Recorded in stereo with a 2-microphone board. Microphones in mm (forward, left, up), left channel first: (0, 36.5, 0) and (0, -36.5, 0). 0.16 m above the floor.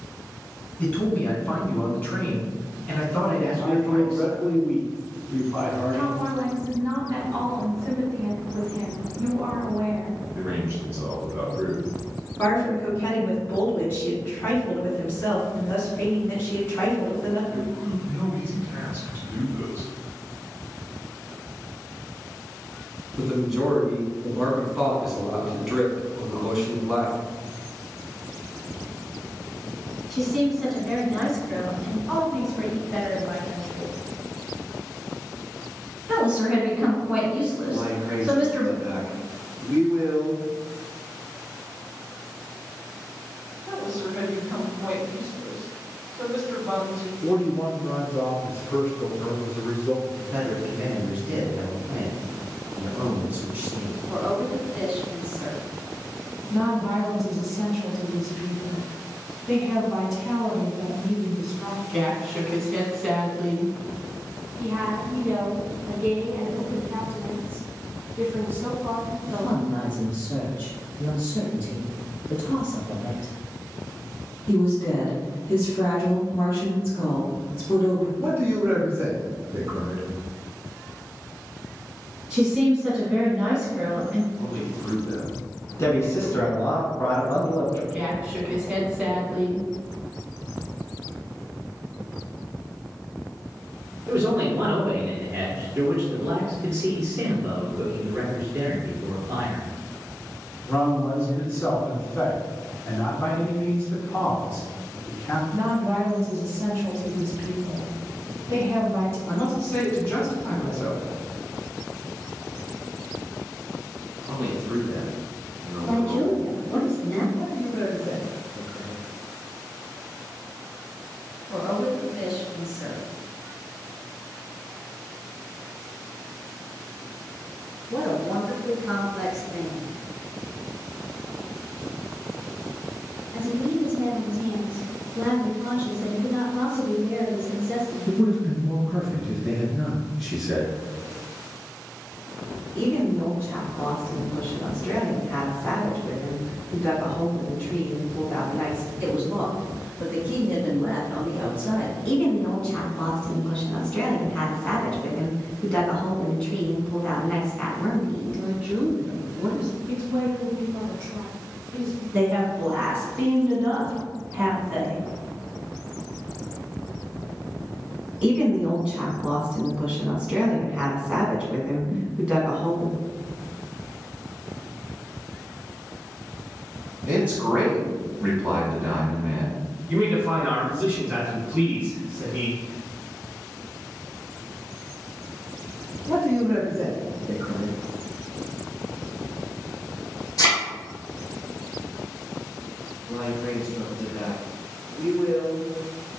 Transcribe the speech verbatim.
They told me I'd find you on the train, and I thought I'd ask your I advice. regretfully weep, replied Harding. Count Marlanx is not at all in sympathy with him. You are aware. He ranged himself without proof. Far from coquetting with Boldwood, she had trifled with himself, and thus feigning that she had trifled with another. It would be no easy task to do this. With the majority, the bark of thought is allowed to drip on the ocean of life. She seems such a very nice girl, and all things were better in my country. Palliser had become quite useless. So Mister Back. We will. Palliser had become quite useless. So Mister Buns. forty-one runs off his first over as a result. Confederate commanders did have a plan. Their own which seemed. For over the fish and surf. Non-violence is essential to these people. They have vitality without needing to strong. Jack shook his head sadly. He had, you know, a gay and open countenance, differing so far from the one lies in the search, the uncertainty, the toss-up of it. He was dead, his fragile Martian skull split open. What do you represent? They cried. She seems such a very nice girl, and only through them. Debbie's sister-in-law brought a bundle of. Jack shook his head sadly. There was only one opening in the hedge through which the blacks could see Sambo cooking the wrecker's dinner before a fire. Rum was in itself an effect, and not by any means the cause. Non-violence is essential to these people. They have rights. I mustn't say it to justify myself. Only through them. Why, Julia, what is that? What do you represent? For over the fish and surf. What a wonderfully complex thing. As he leaned his head in his hands, gladly conscious that he could not possibly bear this incessant. It would have been more perfect if they had known, she said. Even the old chap lost in the bush in Australia had a savage with him who dug a hole in the tree and pulled out the ice. It was locked, but the key had been left on the outside. Even the old chap lost in the bush in Australia had a savage with him who dug a hole in the tree and pulled out a nice fat worm to eat. Well, Julia, what is it? It's why it will be on a trial. They have blasphemed enough, have they? Even the old chap lost in the bush in Australia had a savage with him who dug a hole. It's great, replied the diamond man. You may define our positions as you please, said he. What do you represent? They cried. Blind Rain struck their back. We will.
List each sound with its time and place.
0.8 s a man speaking: 20° left (ahead or behind), 1.4 m; by 4.3 s 15° left (ahead or behind), 1.9 m
3.5 s a man speaking: centre (ahead or behind), 1.1 m
5.9 s a woman speaking: 45° right (ahead or behind), 2.0 m
10.3 s a man speaking: 30° right (ahead or behind), 1.8 m
12.4 s a woman speaking: 25° left (ahead or behind), 1.4 m
17.5 s a man speaking: 30° right (ahead or behind), 1.9 m
23.2 s a man speaking: 5° right (ahead or behind), 1.2 m
30.1 s a woman speaking: centre (ahead or behind), 1.1 m
32.1 s a woman speaking: centre (ahead or behind), 1.1 m
36.1 s a woman speaking: 20° right (ahead or behind), 1.2 m
37.7 s a man speaking: 35° right (ahead or behind), 1.8 m
43.7 s a woman speaking: 10° right (ahead or behind), 1.6 m
47.2 s a man speaking: 35° left (ahead or behind), 1.2 m
50.0 s a man speaking: 25° right (ahead or behind), 1.2 m
54.1 s a woman speaking: 15° right (ahead or behind), 1.1 m
56.5 s a woman speaking: centre (ahead or behind), 1.5 m
61.9 s a woman speaking: 5° left (ahead or behind), 1.1 m
64.6 s a woman speaking: 30° right (ahead or behind), 1.1 m
69.2 s a woman speaking: 25° left (ahead or behind), 1.9 m
74.5 s a woman speaking: 30° left (ahead or behind), 1.5 m
78.2 s a man speaking: 35° right (ahead or behind), 1.3 m
82.3 s a woman speaking: 10° right (ahead or behind), 1.2 m
84.4 s a man speaking: 25° left (ahead or behind), 1.3 m
85.8 s a man speaking: 40° left (ahead or behind), 1.5 m
87.9 s a woman speaking: 15° right (ahead or behind), 1.4 m
94.1 s a man speaking: 35° right (ahead or behind), 1.7 m
100.7 s a man speaking: 25° left (ahead or behind), 1.2 m
105.5 s a woman speaking: 40° right (ahead or behind), 2.0 m
109.3 s a man speaking: 20° left (ahead or behind), 1.1 m
114.3 s a man speaking: 25° right (ahead or behind), 1.4 m
115.8 s a woman speaking: 25° left (ahead or behind), 1.1 m
117.3 s a man speaking: 30° left (ahead or behind), 1.4 m
121.5 s a woman speaking: 10° right (ahead or behind), 2.0 m
127.9 s a woman speaking: 5° right (ahead or behind), 1.5 m
133.3 s a woman speaking: 25° right (ahead or behind), 1.7 m
138.1 s a man speaking: centre (ahead or behind), 1.9 m
142.8 s a woman speaking: 20° left (ahead or behind), 1.4 m
149.0 s a woman speaking: 20° right (ahead or behind), 1.6 m
152.1 s a woman speaking: 15° left (ahead or behind), 1.1 m
158.3 s a woman speaking: 15° right (ahead or behind), 1.4 m
159.9 s a woman speaking: 40° right (ahead or behind), 1.3 m
162.1 s a woman speaking: 25° right (ahead or behind), 1.2 m
168.2 s a woman speaking: 15° right (ahead or behind), 1.1 m
171.9 s a thud: 15° right (ahead or behind), 0.9 m
177.1 s a man speaking: 20° right (ahead or behind), 1.3 m
179.9 s a man speaking: 20° right (ahead or behind), 1.6 m
186.1 s a man speaking: 50° right (ahead or behind), 1.7 m
190.4 s a thud: 55° left (ahead or behind), 1.4 m
193.1 s a man speaking: 10° left (ahead or behind), 1.3 m